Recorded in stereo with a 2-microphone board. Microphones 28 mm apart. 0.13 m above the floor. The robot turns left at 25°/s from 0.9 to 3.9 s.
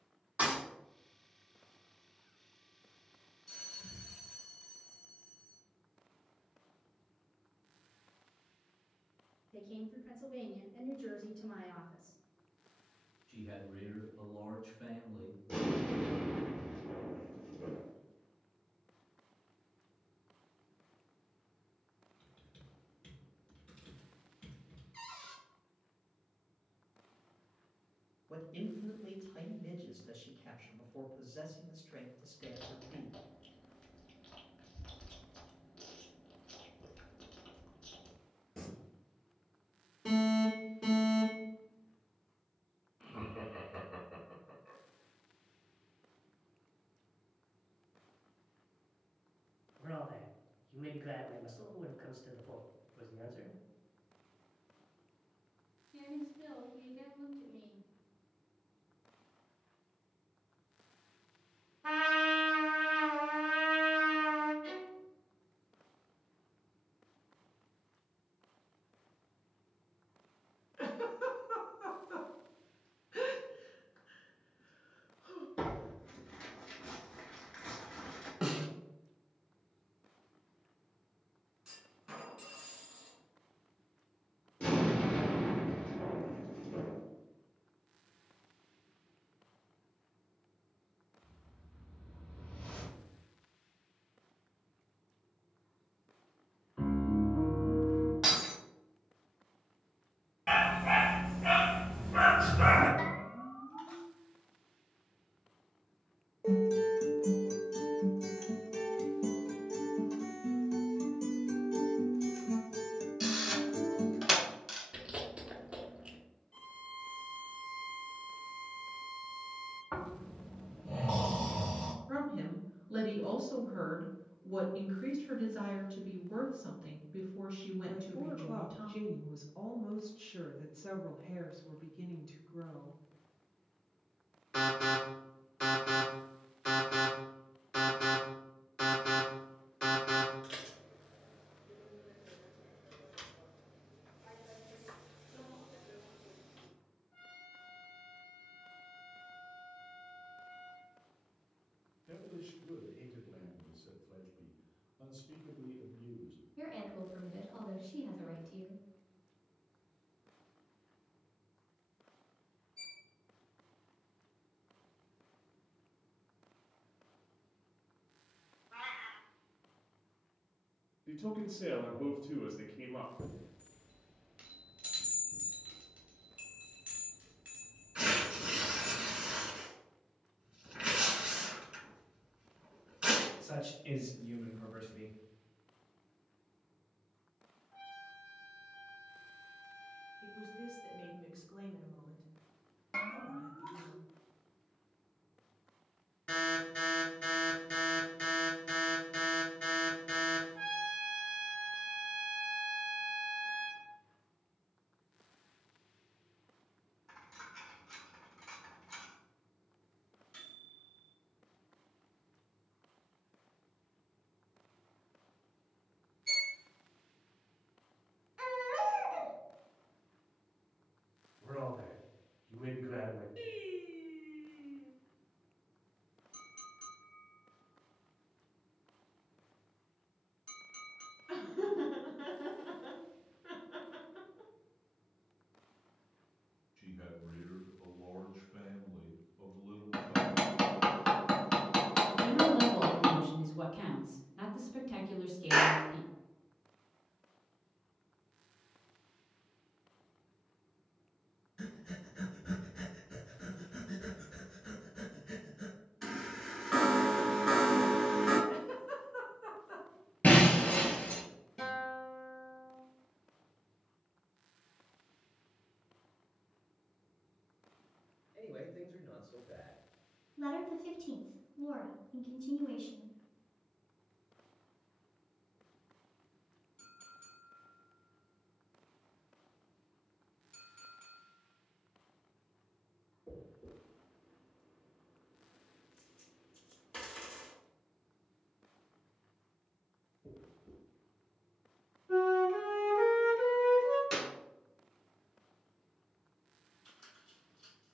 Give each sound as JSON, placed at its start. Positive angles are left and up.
{"t": 0.4, "sound": "a thud", "side_deg": -55, "distance_m": 1.0}
{"t": 3.5, "sound": "a bell", "side_deg": 10, "distance_m": 0.5}
{"t": 9.5, "sound": "a woman speaking", "side_deg": 20, "distance_m": 1.4}
{"t": 13.3, "sound": "a man speaking", "side_deg": 10, "distance_m": 1.7}
{"t": 15.5, "sound": "an explosion", "side_deg": 35, "distance_m": 1.9}
{"t": 22.2, "sound": "typing on a keyboard", "side_deg": 35, "distance_m": 1.1}
{"t": 24.9, "sound": "a cupboard door", "side_deg": 45, "distance_m": 0.8}
{"t": 28.3, "sound": "a man speaking", "side_deg": 10, "distance_m": 1.8}
{"t": 32.4, "sound": "chewing", "side_deg": 35, "distance_m": 0.6}
{"t": 38.6, "sound": "singing", "side_deg": 15, "distance_m": 1.1}
{"t": 40.0, "sound": "an alarm", "side_deg": 20, "distance_m": 1.8}
{"t": 43.0, "sound": "laughter", "side_deg": -15, "distance_m": 1.7}
{"t": 49.8, "sound": "a man speaking", "side_deg": 10, "distance_m": 1.4}
{"t": 55.9, "sound": "a woman speaking", "side_deg": -5, "distance_m": 1.7}
{"t": 61.8, "sound": "a trumpet", "side_deg": -25, "distance_m": 0.9}
{"t": 64.6, "sound": "a violin", "side_deg": 15, "distance_m": 1.7}
{"t": 70.8, "sound": "a giggle", "side_deg": 40, "distance_m": 0.7}
{"t": 75.6, "sound": "tearing paper", "side_deg": 30, "distance_m": 1.0}
{"t": 78.4, "sound": "a snare drum", "side_deg": -15, "distance_m": 0.6}
{"t": 81.7, "sound": "a clunk", "side_deg": -15, "distance_m": 1.4}
{"t": 84.6, "sound": "an explosion", "side_deg": 40, "distance_m": 1.5}
{"t": 91.2, "sound": "a whoosh", "side_deg": 65, "distance_m": 0.8}
{"t": 96.8, "sound": "a piano", "side_deg": 15, "distance_m": 1.1}
{"t": 98.2, "sound": "breaking glass", "side_deg": -15, "distance_m": 1.0}
{"t": 100.5, "sound": "a dog barking", "side_deg": 10, "distance_m": 1.1}
{"t": 103.0, "sound": "a bell", "side_deg": 55, "distance_m": 0.7}
{"t": 106.4, "sound": "a guitar", "side_deg": 20, "distance_m": 0.6}
{"t": 113.2, "sound": "a camera shutter", "side_deg": -5, "distance_m": 0.9}
{"t": 114.9, "sound": "chewing", "side_deg": -35, "distance_m": 0.6}
{"t": 116.5, "sound": "a violin", "side_deg": 45, "distance_m": 0.6}
{"t": 119.9, "sound": "snoring", "side_deg": 45, "distance_m": 1.4}
{"t": 122.1, "sound": "a woman speaking", "side_deg": -25, "distance_m": 1.2}
{"t": 127.9, "sound": "a woman speaking", "side_deg": 20, "distance_m": 1.0}
{"t": 134.5, "sound": "an alarm", "side_deg": 25, "distance_m": 1.9}
{"t": 140.4, "sound": "dishes clattering", "side_deg": 5, "distance_m": 1.3}
{"t": 147.1, "sound": "a trumpet", "side_deg": 55, "distance_m": 1.1}
{"t": 152.1, "sound": "a man speaking", "side_deg": -10, "distance_m": 1.6}
{"t": 156.6, "sound": "a woman speaking", "side_deg": 5, "distance_m": 1.5}
{"t": 162.8, "sound": "a violin", "side_deg": 25, "distance_m": 1.5}
{"t": 168.7, "sound": "a cat meowing", "side_deg": 0, "distance_m": 1.2}
{"t": 171.1, "sound": "a man speaking", "side_deg": 5, "distance_m": 2.0}
{"t": 173.2, "sound": "a chime", "side_deg": -55, "distance_m": 0.8}
{"t": 177.9, "sound": "tearing paper", "side_deg": -30, "distance_m": 1.4}
{"t": 183.4, "sound": "a man speaking", "side_deg": 25, "distance_m": 1.6}
{"t": 187.7, "sound": "a trumpet", "side_deg": 70, "distance_m": 1.2}
{"t": 190.2, "sound": "a woman speaking", "side_deg": 15, "distance_m": 1.7}
{"t": 192.9, "sound": "a bell", "side_deg": 20, "distance_m": 0.6}
{"t": 196.3, "sound": "an alarm", "side_deg": 45, "distance_m": 1.4}
{"t": 200.6, "sound": "a trumpet", "side_deg": 35, "distance_m": 1.3}
{"t": 207.1, "sound": "a dropped coin", "side_deg": 15, "distance_m": 1.2}
{"t": 210.3, "sound": "a microwave", "side_deg": 40, "distance_m": 1.1}
{"t": 216.3, "sound": "a violin", "side_deg": 5, "distance_m": 0.6}
{"t": 218.4, "sound": "a baby crying", "side_deg": -35, "distance_m": 0.5}
{"t": 221.4, "sound": "a man speaking", "side_deg": -20, "distance_m": 1.4}
{"t": 223.4, "sound": "singing", "side_deg": -25, "distance_m": 1.0}
{"t": 226.3, "sound": "a clink", "side_deg": 30, "distance_m": 0.9}
{"t": 231.3, "sound": "laughter", "side_deg": -10, "distance_m": 1.4}
{"t": 236.8, "sound": "a man speaking", "side_deg": -20, "distance_m": 1.2}
{"t": 239.9, "sound": "hammering", "side_deg": 20, "distance_m": 0.6}
{"t": 242.1, "sound": "a woman speaking", "side_deg": 10, "distance_m": 1.4}
{"t": 245.5, "sound": "a clap", "side_deg": 10, "distance_m": 1.0}
{"t": 251.6, "sound": "breathing", "side_deg": 20, "distance_m": 0.6}
{"t": 256.0, "sound": "a chime", "side_deg": 10, "distance_m": 0.8}
{"t": 258.5, "sound": "a giggle", "side_deg": 55, "distance_m": 1.4}
{"t": 260.2, "sound": "breaking glass", "side_deg": 70, "distance_m": 0.5}
{"t": 261.6, "sound": "a guitar", "side_deg": 10, "distance_m": 1.1}
{"t": 268.3, "sound": "a man speaking", "side_deg": 20, "distance_m": 1.2}
{"t": 270.4, "sound": "a woman speaking", "side_deg": 20, "distance_m": 1.8}
{"t": 276.8, "sound": "a clink", "side_deg": 45, "distance_m": 1.3}
{"t": 283.3, "sound": "a dropped coin", "side_deg": 35, "distance_m": 1.8}
{"t": 290.2, "sound": "a dropped coin", "side_deg": 35, "distance_m": 1.1}
{"t": 292.1, "sound": "a flute", "side_deg": -30, "distance_m": 1.0}
{"t": 294.1, "sound": "a clap", "side_deg": 10, "distance_m": 0.9}
{"t": 296.9, "sound": "a squeak", "side_deg": 20, "distance_m": 1.9}